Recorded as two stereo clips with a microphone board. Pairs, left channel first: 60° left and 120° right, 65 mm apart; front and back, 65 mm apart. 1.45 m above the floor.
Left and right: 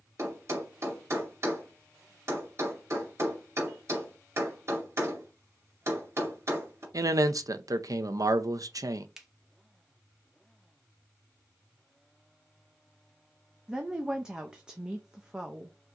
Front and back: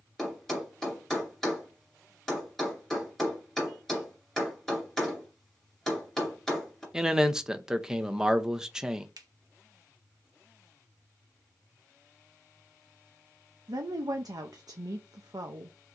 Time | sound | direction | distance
0.2 | a thud | 85° right | 2.5 m
6.9 | a man speaking | 100° right | 0.5 m
9.2 | a finger snap | 155° left | 0.9 m
13.7 | a woman speaking | 165° left | 0.5 m